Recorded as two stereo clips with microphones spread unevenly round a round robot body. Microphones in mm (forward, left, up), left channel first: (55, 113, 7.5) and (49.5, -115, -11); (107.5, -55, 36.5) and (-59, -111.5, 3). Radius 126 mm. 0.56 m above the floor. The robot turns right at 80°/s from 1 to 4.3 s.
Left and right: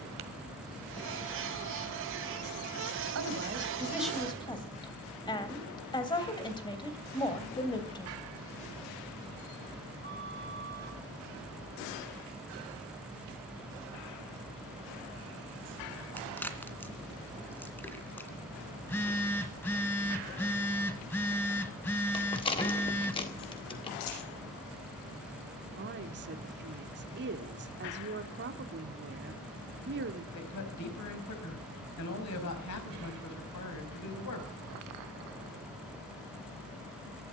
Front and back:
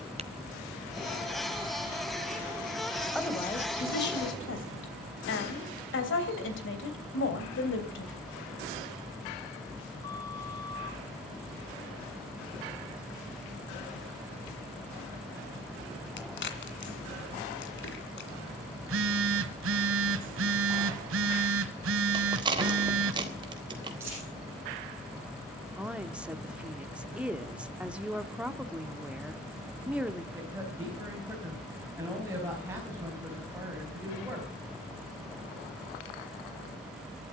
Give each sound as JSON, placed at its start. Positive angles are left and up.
{"t": 0.2, "sound": "tapping", "azimuth_deg": -110, "distance_m": 1.7}
{"t": 3.1, "sound": "a woman speaking", "azimuth_deg": -75, "distance_m": 3.0}
{"t": 10.0, "sound": "a flute", "azimuth_deg": -50, "distance_m": 6.0}
{"t": 16.2, "sound": "a crack", "azimuth_deg": 5, "distance_m": 2.5}
{"t": 18.8, "sound": "a phone buzzing", "azimuth_deg": 170, "distance_m": 0.9}
{"t": 22.1, "sound": "a rattle", "azimuth_deg": 155, "distance_m": 1.6}
{"t": 24.0, "sound": "a dropped coin", "azimuth_deg": 120, "distance_m": 9.5}
{"t": 25.8, "sound": "a woman speaking", "azimuth_deg": -90, "distance_m": 1.4}
{"t": 30.3, "sound": "a man speaking", "azimuth_deg": 120, "distance_m": 3.5}